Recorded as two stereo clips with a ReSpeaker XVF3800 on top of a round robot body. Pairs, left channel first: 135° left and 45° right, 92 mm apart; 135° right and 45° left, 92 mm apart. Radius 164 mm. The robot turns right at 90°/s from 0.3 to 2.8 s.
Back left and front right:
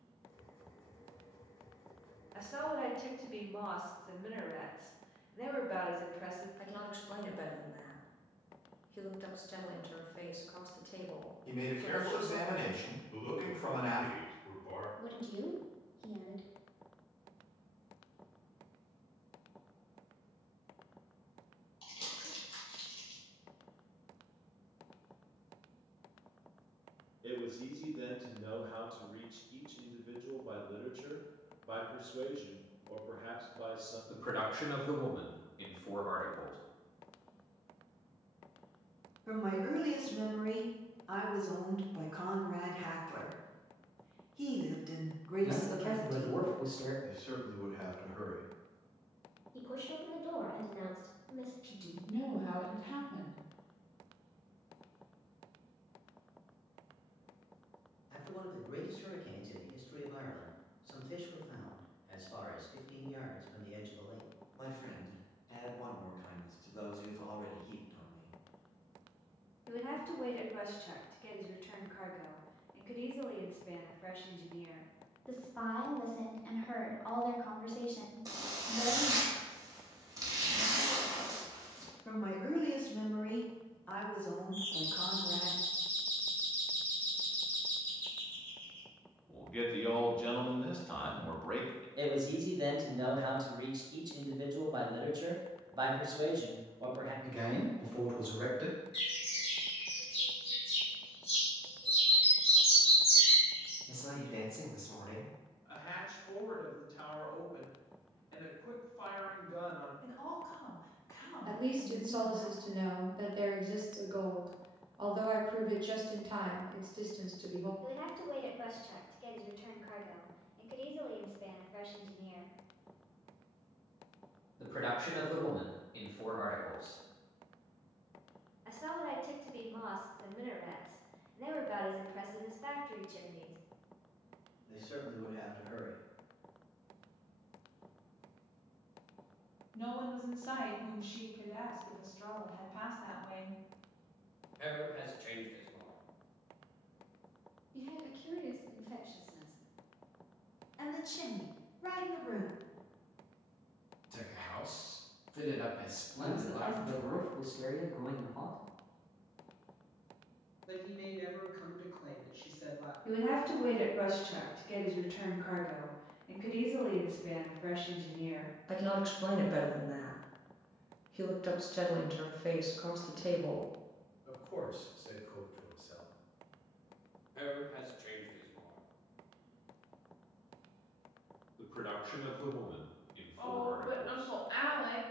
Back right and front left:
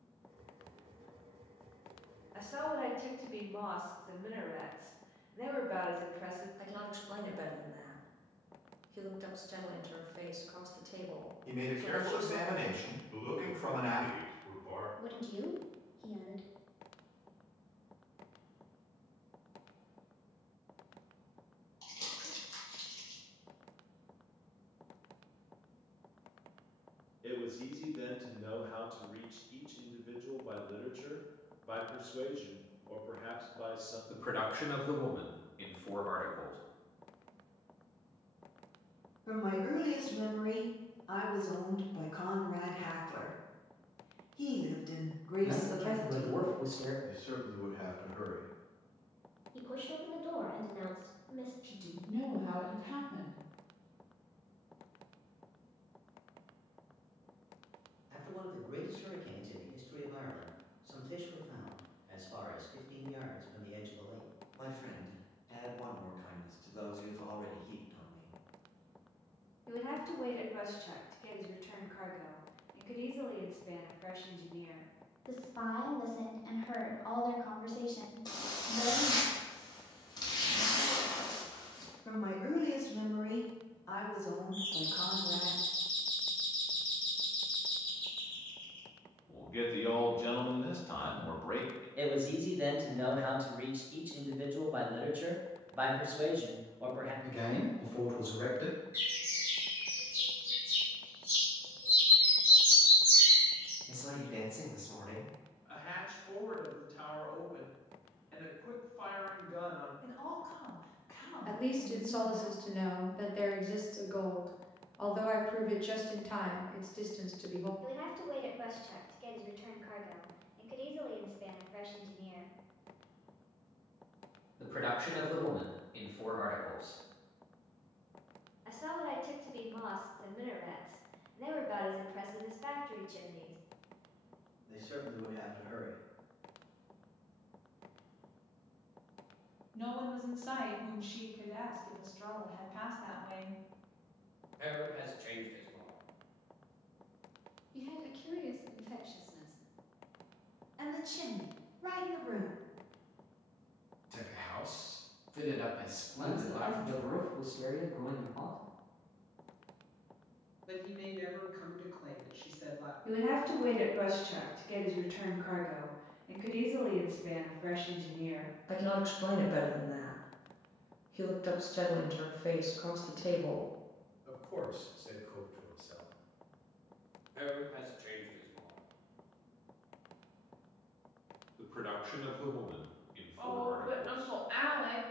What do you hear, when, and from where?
2.3 s a woman speaking: 15° left, 1.2 m; by 6.5 s 55° left, 1.2 m
6.6 s a woman speaking: 75° left, 1.0 m
11.4 s a man speaking: 110° left, 1.9 m
13.1 s a man speaking: 115° left, 1.8 m
15.0 s a woman speaking: 140° left, 1.3 m
21.8 s crumpling: 170° left, 0.7 m
27.2 s a man speaking: 50° right, 0.9 m
34.1 s a man speaking: 165° left, 1.0 m
39.3 s a woman speaking: 125° right, 0.9 m
45.4 s a man speaking: 100° left, 1.6 m
47.0 s a man speaking: 135° right, 1.6 m
49.5 s a woman speaking: 170° left, 1.5 m
51.6 s a woman speaking: 90° left, 1.9 m
58.1 s a man speaking: 95° left, 1.9 m
64.5 s a man speaking: straight behind, 1.1 m
69.7 s a woman speaking: 165° right, 1.2 m
75.3 s a woman speaking: 155° right, 1.0 m
78.2 s a zipper: 95° right, 0.9 m
82.0 s a woman speaking: 165° right, 1.1 m
84.5 s a doorbell: 170° left, 1.2 m
89.3 s a man speaking: 160° right, 0.9 m
92.0 s a man speaking: 25° right, 0.9 m
97.2 s a man speaking: 110° right, 1.4 m
98.9 s a bird: 115° left, 1.4 m
103.9 s a man speaking: 120° left, 1.2 m
105.7 s a woman speaking: 150° left, 1.6 m
110.0 s a woman speaking: 175° left, 1.4 m
111.5 s a woman speaking: 55° right, 0.9 m
117.8 s a woman speaking: 125° left, 1.9 m
124.6 s a man speaking: 165° left, 1.8 m
128.7 s a woman speaking: straight ahead, 0.9 m
134.7 s a man speaking: 95° left, 1.6 m
139.7 s a woman speaking: 140° left, 1.7 m
144.6 s a man speaking: 80° left, 1.4 m
147.7 s a woman speaking: 30° right, 1.0 m
150.8 s a woman speaking: 85° left, 1.1 m
154.1 s a man speaking: 155° left, 1.6 m
156.2 s a man speaking: 145° right, 1.6 m
160.7 s a woman speaking: 145° left, 1.6 m
163.1 s a woman speaking: 95° left, 1.7 m
168.7 s a woman speaking: 145° right, 0.8 m
174.2 s a man speaking: 120° left, 1.7 m
177.3 s a man speaking: 95° left, 1.1 m
181.6 s a man speaking: 125° left, 1.4 m
183.4 s a woman speaking: 110° left, 1.1 m